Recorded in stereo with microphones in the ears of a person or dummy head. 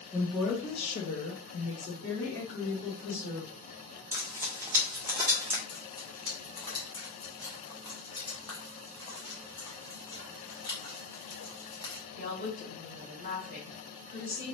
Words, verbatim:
When boiled with sugar, it makes a very agreeable preserve. They all looked at one another, laughing, for the same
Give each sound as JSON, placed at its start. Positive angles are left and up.
{"t": 0.1, "sound": "a woman speaking", "side_deg": 10, "distance_m": 0.7}
{"t": 4.1, "sound": "frying", "side_deg": -15, "distance_m": 0.7}
{"t": 5.7, "sound": "frying", "side_deg": 20, "distance_m": 0.9}
{"t": 12.2, "sound": "a woman speaking", "side_deg": 35, "distance_m": 1.9}